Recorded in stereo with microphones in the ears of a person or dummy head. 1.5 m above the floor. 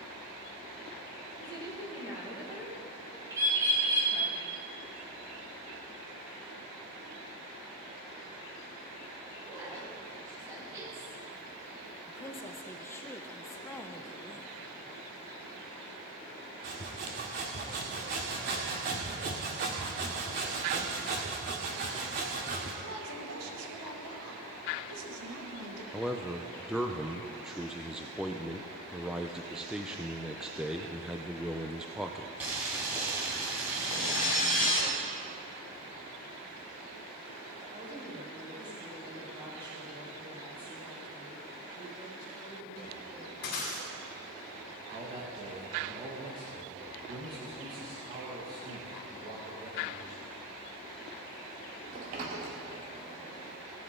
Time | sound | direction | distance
1.4 | a woman speaking | 25° right (ahead or behind) | 2.0 m
3.3 | a bird | 15° right (ahead or behind) | 2 m
9.4 | a woman speaking | 15° right (ahead or behind) | 3.5 m
12.1 | a woman speaking | 15° left (ahead or behind) | 0.7 m
16.6 | sawing | 35° right (ahead or behind) | 1.2 m
22.8 | a woman speaking | 85° right | 2.5 m
25.9 | a man speaking | centre (ahead or behind) | 0.6 m
32.4 | boiling | 10° right (ahead or behind) | 3.5 m
33.8 | a zipper | 35° left (ahead or behind) | 3 m
37.6 | a woman speaking | 25° right (ahead or behind) | 3.5 m
43.4 | breaking glass | 55° left (ahead or behind) | 2 m
44.9 | a man speaking | 25° right (ahead or behind) | 1.8 m
51.9 | a sliding door | 25° right (ahead or behind) | 0.9 m